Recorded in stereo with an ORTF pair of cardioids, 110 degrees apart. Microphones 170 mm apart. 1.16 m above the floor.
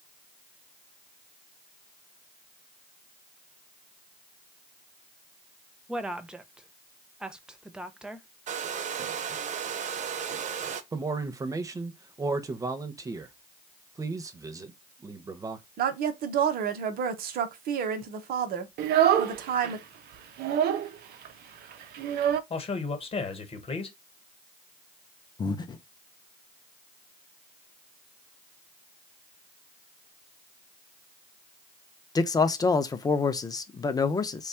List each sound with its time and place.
5.9 s a woman speaking: 5° right, 0.6 m
8.5 s a hair dryer: 45° right, 0.6 m
10.9 s a man speaking: 20° right, 0.6 m
15.8 s a woman speaking: 65° right, 0.8 m
18.8 s a child speaking: 65° right, 0.7 m
22.5 s a man speaking: 35° left, 1.1 m
25.4 s breathing: 25° left, 0.5 m
32.1 s a man speaking: 20° left, 0.5 m